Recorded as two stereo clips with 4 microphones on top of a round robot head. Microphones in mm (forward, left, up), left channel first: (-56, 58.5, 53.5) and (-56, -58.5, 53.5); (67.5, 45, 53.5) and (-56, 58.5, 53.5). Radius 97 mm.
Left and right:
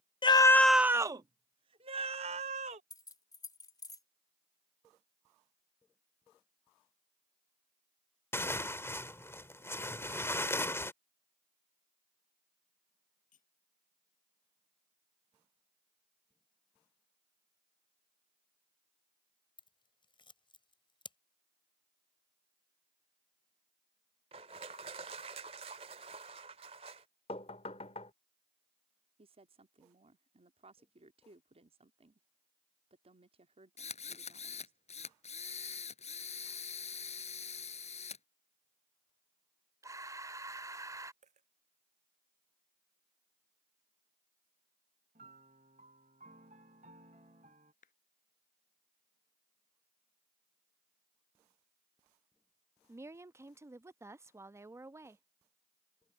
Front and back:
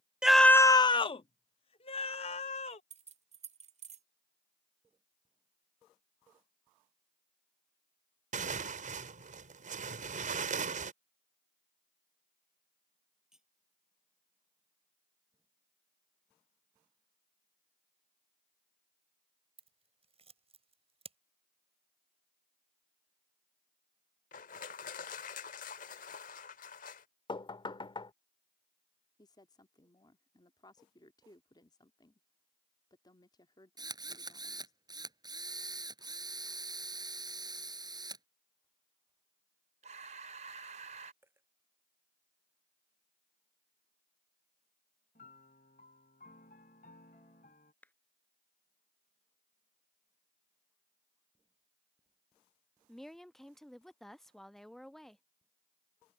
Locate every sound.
0.2 s a scream: 90° left; by 2.8 s 55° right
2.9 s keys jangling: 150° left
8.3 s tearing paper: 160° left
13.3 s cutlery clinking: 90° left
19.6 s scissors: 135° left
24.3 s crushing: 40° right
27.3 s knocking: 45° left
29.2 s a woman speaking: 60° right
33.8 s a drill: 115° left
39.8 s breathing: 150° right
41.2 s a dropped coin: 110° right
45.1 s a piano: 45° right
47.8 s a clap: 70° left
52.9 s a woman speaking: 90° right